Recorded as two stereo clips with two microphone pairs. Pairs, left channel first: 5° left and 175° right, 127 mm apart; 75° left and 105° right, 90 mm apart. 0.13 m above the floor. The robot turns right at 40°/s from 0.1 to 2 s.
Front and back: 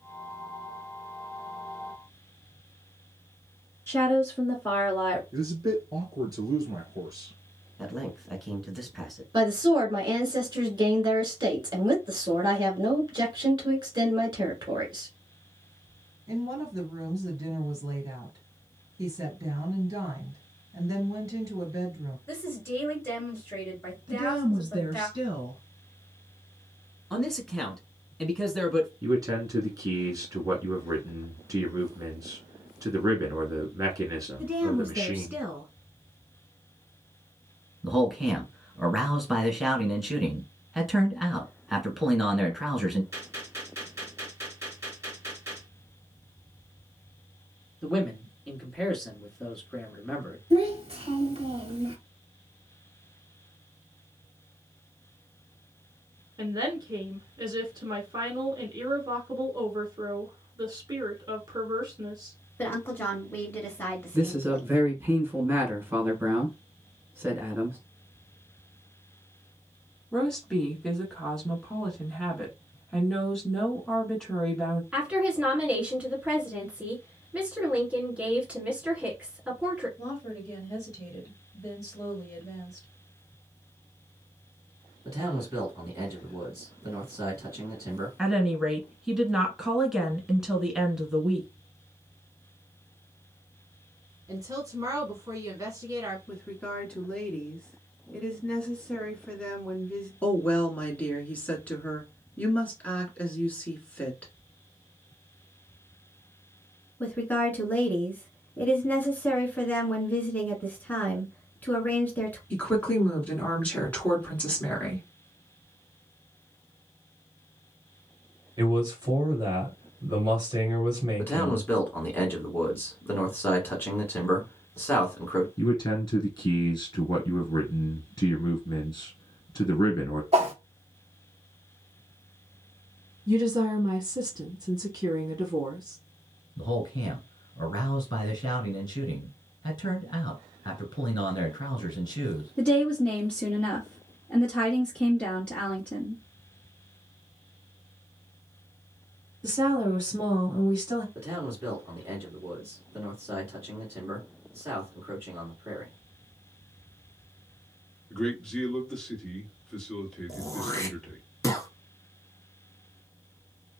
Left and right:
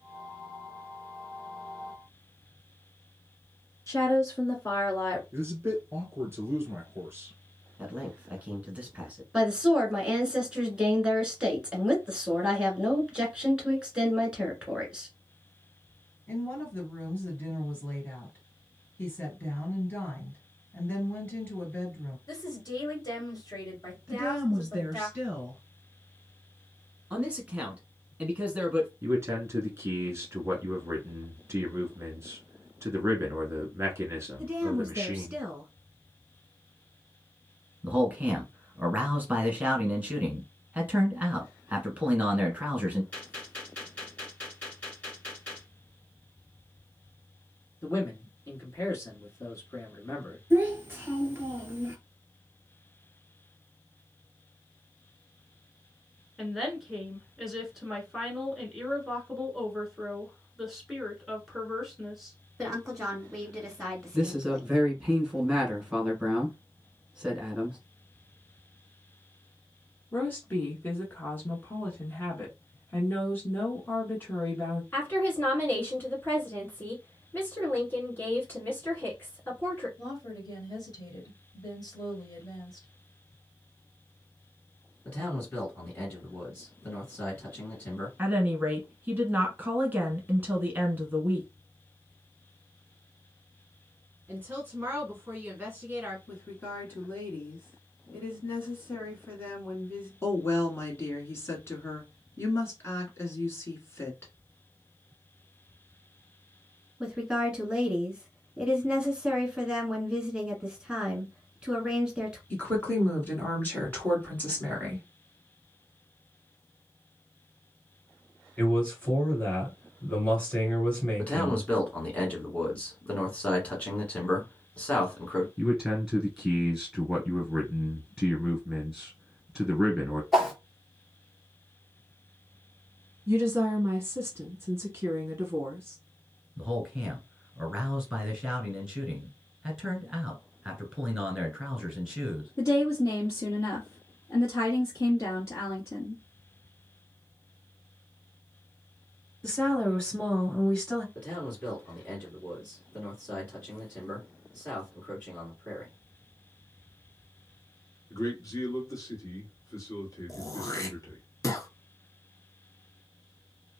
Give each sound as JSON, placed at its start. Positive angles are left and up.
{"t": 3.9, "sound": "a woman speaking", "azimuth_deg": 55, "distance_m": 1.5}
{"t": 5.3, "sound": "a man speaking", "azimuth_deg": -150, "distance_m": 1.9}
{"t": 7.8, "sound": "a man speaking", "azimuth_deg": -85, "distance_m": 1.0}
{"t": 9.3, "sound": "a woman speaking", "azimuth_deg": 180, "distance_m": 1.3}
{"t": 16.3, "sound": "a woman speaking", "azimuth_deg": 140, "distance_m": 2.0}
{"t": 22.3, "sound": "a woman speaking", "azimuth_deg": 65, "distance_m": 1.7}
{"t": 24.1, "sound": "a woman speaking", "azimuth_deg": -160, "distance_m": 1.9}
{"t": 27.1, "sound": "a man speaking", "azimuth_deg": -75, "distance_m": 1.1}
{"t": 29.0, "sound": "a man speaking", "azimuth_deg": -140, "distance_m": 1.3}
{"t": 34.4, "sound": "a woman speaking", "azimuth_deg": -130, "distance_m": 1.4}
{"t": 37.8, "sound": "a man speaking", "azimuth_deg": -90, "distance_m": 1.1}
{"t": 43.1, "sound": "a gunshot", "azimuth_deg": 130, "distance_m": 1.9}
{"t": 47.8, "sound": "a man speaking", "azimuth_deg": 85, "distance_m": 1.4}
{"t": 50.5, "sound": "a child speaking", "azimuth_deg": -165, "distance_m": 1.3}
{"t": 56.4, "sound": "a woman speaking", "azimuth_deg": 165, "distance_m": 1.3}
{"t": 62.6, "sound": "a woman speaking", "azimuth_deg": -25, "distance_m": 1.1}
{"t": 64.1, "sound": "a man speaking", "azimuth_deg": -165, "distance_m": 1.1}
{"t": 70.1, "sound": "a woman speaking", "azimuth_deg": 80, "distance_m": 1.1}
{"t": 74.9, "sound": "a woman speaking", "azimuth_deg": 115, "distance_m": 1.7}
{"t": 80.0, "sound": "a woman speaking", "azimuth_deg": 60, "distance_m": 1.8}
{"t": 85.0, "sound": "a man speaking", "azimuth_deg": 135, "distance_m": 2.0}
{"t": 88.2, "sound": "a woman speaking", "azimuth_deg": -100, "distance_m": 1.1}
{"t": 94.3, "sound": "a woman speaking", "azimuth_deg": -150, "distance_m": 1.5}
{"t": 96.3, "sound": "a woman speaking", "azimuth_deg": 70, "distance_m": 1.3}
{"t": 100.2, "sound": "a woman speaking", "azimuth_deg": 65, "distance_m": 1.3}
{"t": 107.0, "sound": "a woman speaking", "azimuth_deg": -45, "distance_m": 1.1}
{"t": 112.5, "sound": "a woman speaking", "azimuth_deg": 55, "distance_m": 1.6}
{"t": 118.6, "sound": "a man speaking", "azimuth_deg": 140, "distance_m": 1.9}
{"t": 121.2, "sound": "a man speaking", "azimuth_deg": 30, "distance_m": 1.2}
{"t": 125.6, "sound": "a man speaking", "azimuth_deg": -25, "distance_m": 1.8}
{"t": 130.3, "sound": "a whoosh", "azimuth_deg": 165, "distance_m": 1.1}
{"t": 133.3, "sound": "a woman speaking", "azimuth_deg": -145, "distance_m": 1.2}
{"t": 136.6, "sound": "a man speaking", "azimuth_deg": -25, "distance_m": 1.4}
{"t": 142.6, "sound": "a woman speaking", "azimuth_deg": 75, "distance_m": 1.2}
{"t": 149.4, "sound": "a woman speaking", "azimuth_deg": 150, "distance_m": 2.0}
{"t": 151.2, "sound": "a man speaking", "azimuth_deg": 130, "distance_m": 1.7}
{"t": 158.1, "sound": "a man speaking", "azimuth_deg": 85, "distance_m": 1.4}
{"t": 160.3, "sound": "throat clearing", "azimuth_deg": 55, "distance_m": 0.6}